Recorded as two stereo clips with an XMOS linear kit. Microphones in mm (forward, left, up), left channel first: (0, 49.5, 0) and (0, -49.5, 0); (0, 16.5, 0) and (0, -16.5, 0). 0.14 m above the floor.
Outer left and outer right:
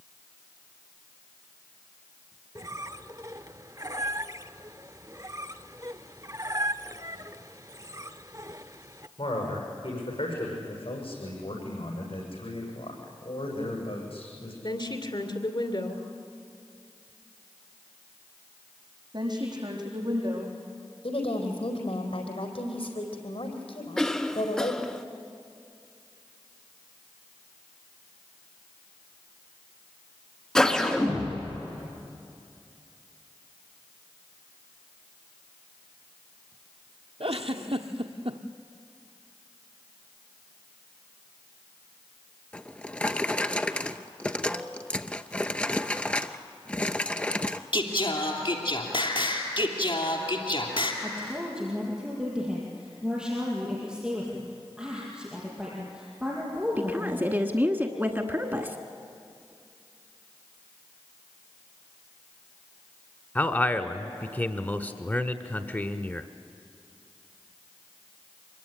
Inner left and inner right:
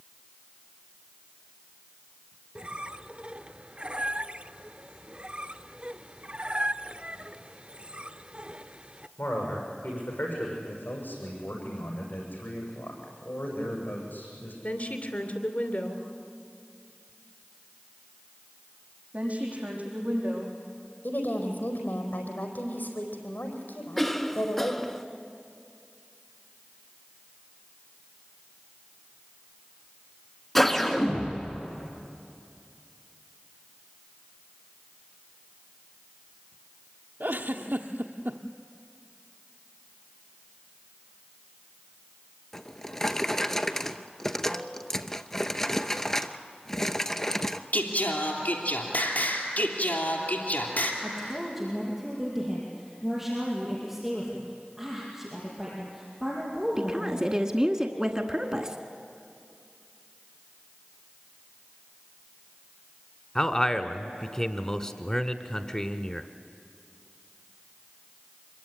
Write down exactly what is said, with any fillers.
Moreover, each of the fair children fell asleep working on it at three o'clock, or thereabouts. Then she turned to the window. Then she turned to the window. He began his new command by directing his fleet to the north of Cuba, where the lake. Good job, good job, good job, good job. I told you never to allude to him, nor shall you if you stay with me. Ah, she added brightly, Farmer Bull. Because it is music with a purpose. How Ireland became the most learned country in Europe.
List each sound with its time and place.
2.5 s a squeak: 35° right (ahead or behind), 0.6 m
9.2 s a man speaking: 70° left (ahead or behind), 9 m
10.7 s a man speaking: 75° left (ahead or behind), 8.5 m
14.6 s a woman speaking: 50° left (ahead or behind), 2.5 m
19.1 s a woman speaking: 50° right (ahead or behind), 5.5 m
21.0 s a woman speaking: 75° left (ahead or behind), 4.5 m
24.0 s a cough: 5° left (ahead or behind), 1.1 m
30.6 s a whoosh: 5° left (ahead or behind), 1.8 m
37.2 s a giggle: 75° right (ahead or behind), 1.3 m
42.5 s a drawer: 10° left (ahead or behind), 0.8 m
47.7 s singing: 60° left (ahead or behind), 3 m
51.0 s a woman speaking: 5° right (ahead or behind), 4.5 m
56.8 s a woman speaking: 20° right (ahead or behind), 1.2 m
63.4 s a man speaking: 20° left (ahead or behind), 1.1 m